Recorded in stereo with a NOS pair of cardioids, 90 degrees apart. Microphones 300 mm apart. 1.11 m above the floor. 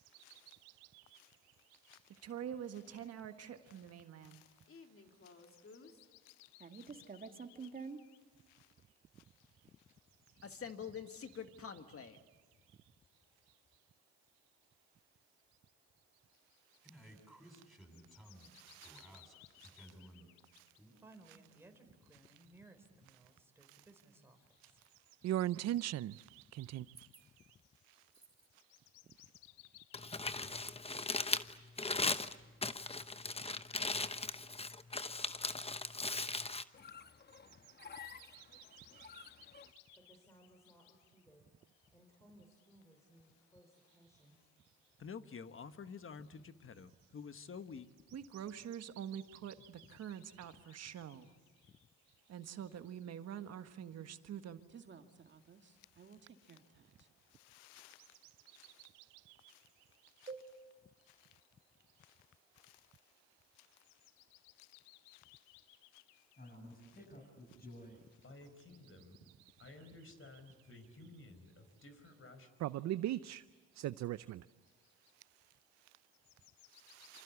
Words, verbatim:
Victoria was a ten-hour trip from the mainland. Evening clothes, Goose. Had he discovered something then? Assembled in secret conclave. In a Christian tongue to ask, gentlemen. Finally, at the edge of the clearing, nearest the mill, stood the business office. Your intention, continue. Pinocchio offered his arm to Geppetto, who was so weak. We grocers only put the currants out for show, and so that we may run our fingers through them. "'Tis well," said Athos. "I will take care of that." I almost hiccup with joy. By a kingdom, I understand the union of different rations. "Probably beach," said Sir Richmond.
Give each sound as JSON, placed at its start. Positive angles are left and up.
{"t": 2.1, "sound": "a woman speaking", "azimuth_deg": -55, "distance_m": 1.6}
{"t": 4.7, "sound": "a woman speaking", "azimuth_deg": 45, "distance_m": 3.5}
{"t": 6.6, "sound": "a woman speaking", "azimuth_deg": -30, "distance_m": 2.5}
{"t": 10.4, "sound": "a man speaking", "azimuth_deg": 50, "distance_m": 2.0}
{"t": 16.8, "sound": "a man speaking", "azimuth_deg": 0, "distance_m": 9.5}
{"t": 21.0, "sound": "a woman speaking", "azimuth_deg": -10, "distance_m": 4.5}
{"t": 25.2, "sound": "a woman speaking", "azimuth_deg": -60, "distance_m": 0.6}
{"t": 26.9, "sound": "keys jangling", "azimuth_deg": -20, "distance_m": 3.5}
{"t": 29.9, "sound": "crumpling", "azimuth_deg": 20, "distance_m": 0.9}
{"t": 36.7, "sound": "a squeak", "azimuth_deg": 35, "distance_m": 0.9}
{"t": 40.0, "sound": "a woman speaking", "azimuth_deg": 10, "distance_m": 5.0}
{"t": 45.0, "sound": "a man speaking", "azimuth_deg": 45, "distance_m": 1.3}
{"t": 48.1, "sound": "a woman speaking", "azimuth_deg": -60, "distance_m": 1.7}
{"t": 54.7, "sound": "a woman speaking", "azimuth_deg": -40, "distance_m": 2.0}
{"t": 60.3, "sound": "a cowbell", "azimuth_deg": -30, "distance_m": 4.5}
{"t": 66.4, "sound": "a man speaking", "azimuth_deg": 30, "distance_m": 8.5}
{"t": 68.2, "sound": "a man speaking", "azimuth_deg": 45, "distance_m": 5.0}
{"t": 72.6, "sound": "a man speaking", "azimuth_deg": -65, "distance_m": 0.6}